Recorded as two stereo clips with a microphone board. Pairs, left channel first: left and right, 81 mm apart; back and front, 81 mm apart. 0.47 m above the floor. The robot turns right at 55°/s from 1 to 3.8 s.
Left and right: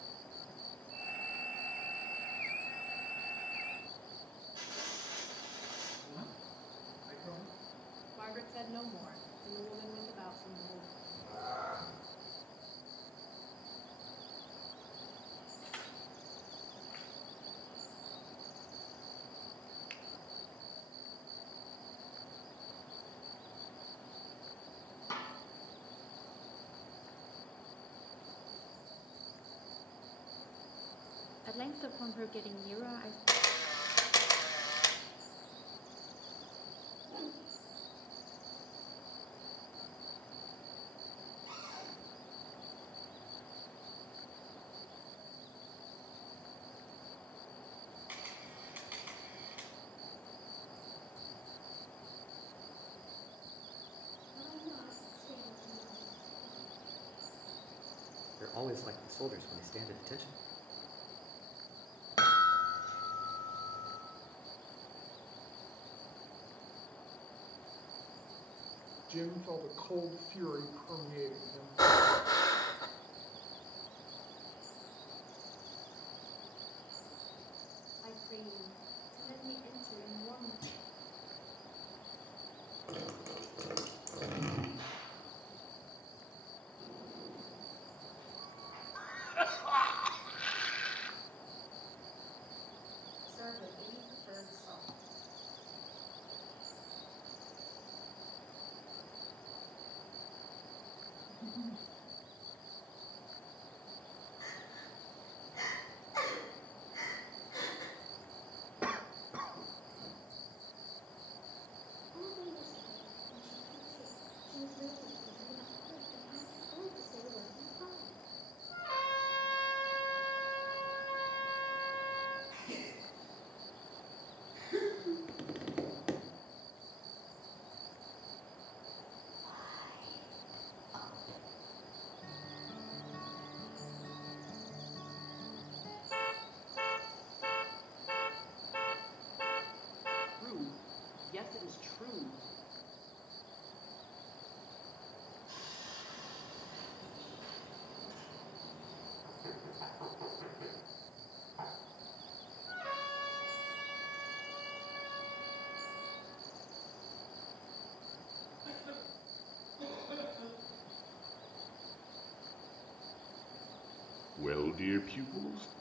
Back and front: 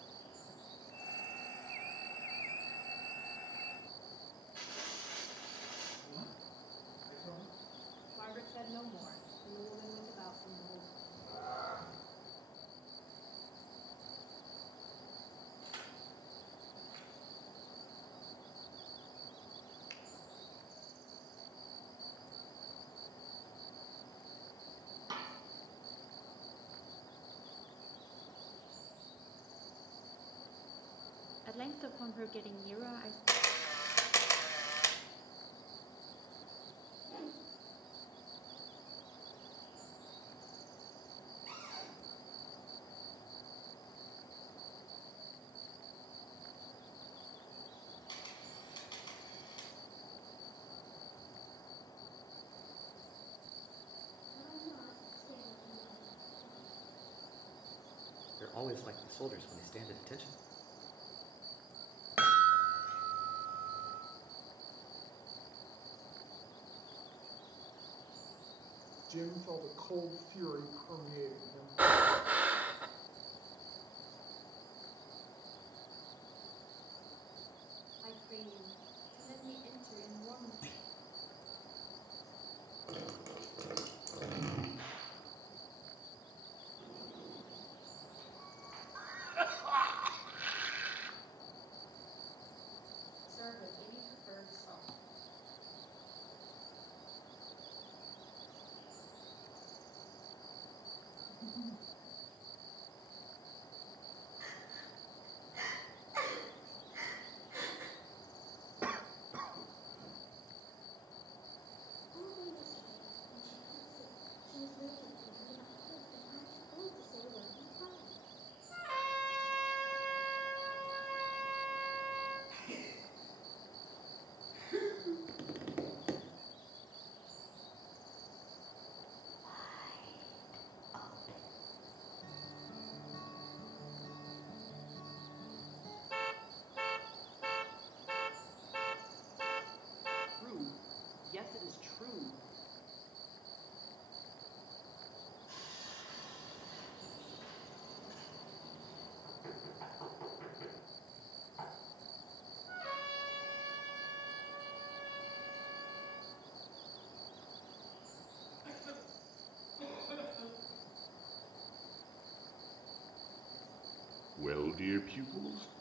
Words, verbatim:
Margaret said no more, and the woman went about from the room. At length, upon her getting nearer, I... They're always like the soldiers when they stand at attention. Jim felt a cold fury permeating him. I pray you to let me enter and warm you. Sir, but maybe prefer to stop. Yes, it is true. Well, dear pupils,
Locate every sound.
4.5 s frying: 110° right, 6.5 m
6.0 s a man speaking: 165° right, 7.5 m
8.2 s a woman speaking: 170° right, 1.4 m
10.9 s a cat meowing: 160° right, 4 m
15.6 s crushing: 15° left, 3 m
19.9 s a finger snap: 155° left, 0.8 m
25.1 s a snare drum: 35° left, 2.5 m
31.4 s a woman speaking: 125° left, 0.7 m
33.3 s a camera shutter: 130° left, 0.8 m
37.0 s a whoosh: 105° right, 7.5 m
41.5 s a cupboard door: 110° right, 3 m
48.1 s a camera shutter: 155° right, 1.9 m
54.3 s a woman speaking: 140° right, 6.5 m
58.4 s a man speaking: 120° right, 1.0 m
62.2 s a chime: 65° left, 1.7 m
69.1 s a woman speaking: 25° right, 1.2 m
71.8 s breathing: 65° left, 0.7 m
78.0 s a woman speaking: 50° left, 1.3 m
80.6 s a clunk: 115° left, 1.0 m
82.9 s dripping: 40° right, 1.2 m
84.8 s a gunshot: 70° right, 6.5 m
86.8 s a sliding door: 85° right, 4.5 m
89.0 s a cough: 35° left, 1.0 m
93.3 s a woman speaking: 140° right, 2 m
94.9 s tapping: 105° right, 0.7 m
101.3 s a giggle: 155° left, 0.6 m
104.4 s crying: 55° left, 3 m
108.8 s a cough: 40° right, 0.9 m
112.1 s a woman speaking: 160° right, 1.4 m
118.7 s a trumpet: 95° left, 3 m
122.5 s a gasp: 65° right, 5 m
125.3 s tapping: 25° right, 0.8 m
129.4 s whispering: 115° right, 3.5 m
132.2 s a guitar: 160° left, 1.2 m
136.1 s an alarm: 105° left, 0.6 m
140.4 s a woman speaking: 50° left, 1.2 m
145.5 s sawing: 120° right, 6.5 m
149.2 s knocking: 120° right, 4 m
152.7 s a trumpet: 170° right, 5.5 m
158.6 s a cough: 110° right, 5 m
164.4 s a man speaking: 40° left, 0.7 m